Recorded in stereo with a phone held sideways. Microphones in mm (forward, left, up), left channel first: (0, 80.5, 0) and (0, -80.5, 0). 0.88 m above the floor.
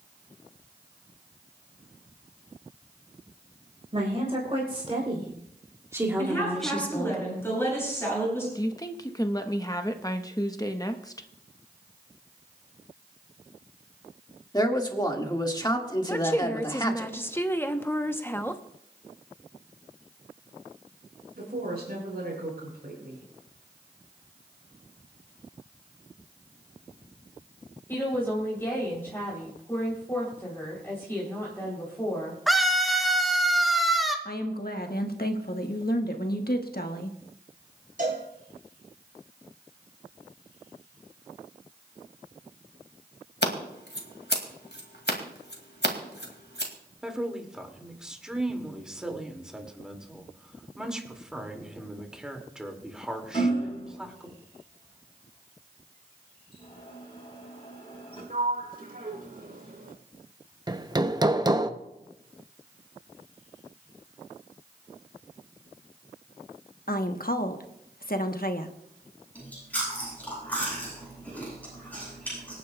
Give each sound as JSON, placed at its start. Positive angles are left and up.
{"t": 3.9, "sound": "a woman speaking", "side_deg": -40, "distance_m": 4.0}
{"t": 6.2, "sound": "a woman speaking", "side_deg": 15, "distance_m": 8.0}
{"t": 8.6, "sound": "a woman speaking", "side_deg": 20, "distance_m": 0.9}
{"t": 14.5, "sound": "a man speaking", "side_deg": 25, "distance_m": 1.7}
{"t": 16.1, "sound": "a woman speaking", "side_deg": 15, "distance_m": 0.8}
{"t": 21.4, "sound": "a woman speaking", "side_deg": -65, "distance_m": 4.5}
{"t": 27.9, "sound": "a woman speaking", "side_deg": 15, "distance_m": 3.0}
{"t": 32.5, "sound": "a scream", "side_deg": 0, "distance_m": 1.4}
{"t": 34.2, "sound": "a woman speaking", "side_deg": 65, "distance_m": 1.4}
{"t": 38.0, "sound": "a cowbell", "side_deg": -50, "distance_m": 6.0}
{"t": 43.4, "sound": "scissors", "side_deg": 75, "distance_m": 2.0}
{"t": 47.0, "sound": "a woman speaking", "side_deg": -5, "distance_m": 2.0}
{"t": 53.3, "sound": "hammering", "side_deg": 30, "distance_m": 4.5}
{"t": 58.3, "sound": "a sliding door", "side_deg": -55, "distance_m": 1.7}
{"t": 60.7, "sound": "hammering", "side_deg": -25, "distance_m": 0.7}
{"t": 66.9, "sound": "a woman speaking", "side_deg": 60, "distance_m": 1.0}
{"t": 69.3, "sound": "chewing", "side_deg": 10, "distance_m": 8.0}